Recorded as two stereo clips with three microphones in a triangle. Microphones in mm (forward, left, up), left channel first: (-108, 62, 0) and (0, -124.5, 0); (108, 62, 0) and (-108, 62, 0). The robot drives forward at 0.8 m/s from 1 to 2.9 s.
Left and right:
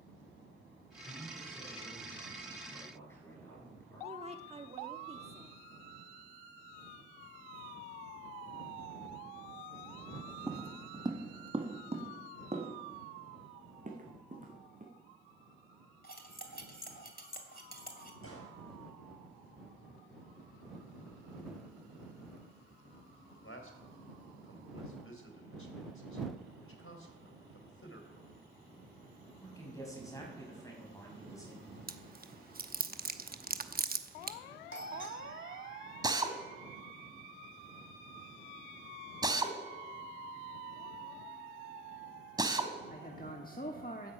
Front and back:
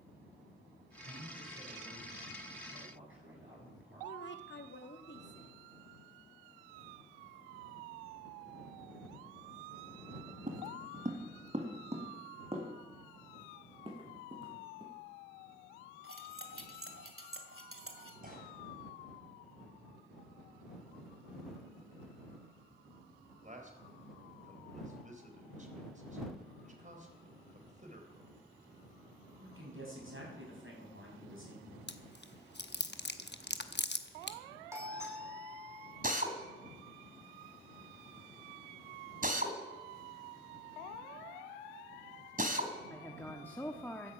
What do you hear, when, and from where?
1.0 s a man speaking: 155° right, 8 m; by 4.2 s 160° right, 9 m
4.0 s a woman speaking: 5° right, 1.6 m
10.5 s footsteps: 135° right, 1.4 m; by 14.9 s 115° right, 4.5 m
16.0 s cutlery clinking: 165° left, 2 m
18.2 s a gunshot: 130° left, 8.5 m
23.4 s a man speaking: 125° left, 3.5 m
29.4 s a man speaking: 165° right, 6 m
31.9 s chewing: 25° right, 0.8 m
34.7 s a doorbell: 105° left, 3 m
36.0 s a drill: 130° right, 2.0 m
42.9 s a man speaking: 80° left, 1.0 m